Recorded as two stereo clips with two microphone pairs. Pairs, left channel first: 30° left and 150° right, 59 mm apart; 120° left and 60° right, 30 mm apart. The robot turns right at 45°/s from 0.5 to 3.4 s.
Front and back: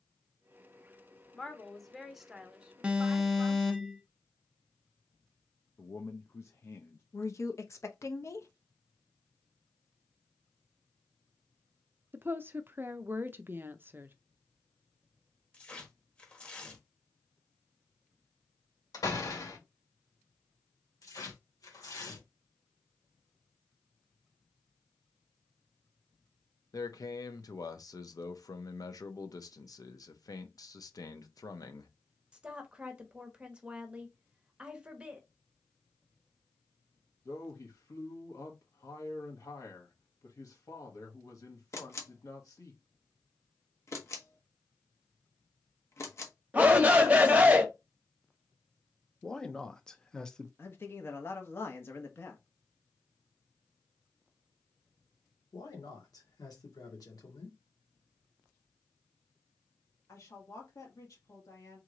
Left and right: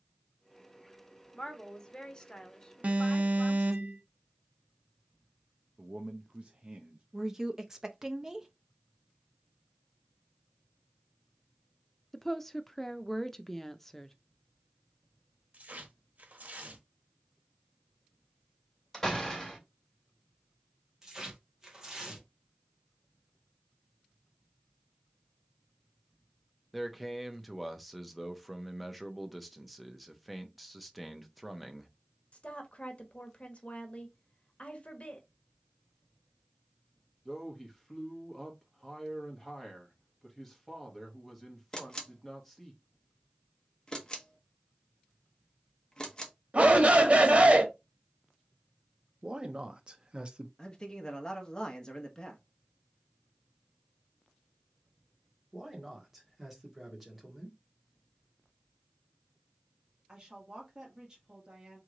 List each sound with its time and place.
1.3 s a woman speaking: 85° left, 0.8 m; by 3.8 s 175° left, 0.8 m
2.8 s an alarm: 85° right, 0.8 m; by 4.0 s 60° right, 0.8 m
5.8 s a man speaking: 10° right, 0.6 m
7.1 s a woman speaking: 15° left, 0.8 m
12.1 s a woman speaking: 170° right, 0.5 m
15.5 s tearing paper: 45° right, 1.1 m
18.9 s a door slam: 45° left, 2 m
21.0 s tearing paper: 15° left, 1.7 m
26.7 s a man speaking: 35° left, 0.8 m
32.3 s a woman speaking: 140° left, 1.1 m
37.2 s a man speaking: 35° left, 1.6 m
41.7 s a camera shutter: 60° left, 1.2 m
46.5 s a shout: 90° right, 1.2 m
49.2 s a man speaking: 40° right, 0.7 m
50.6 s a man speaking: 70° left, 1.2 m
55.5 s a man speaking: 25° left, 1.7 m
60.1 s a woman speaking: 5° left, 2 m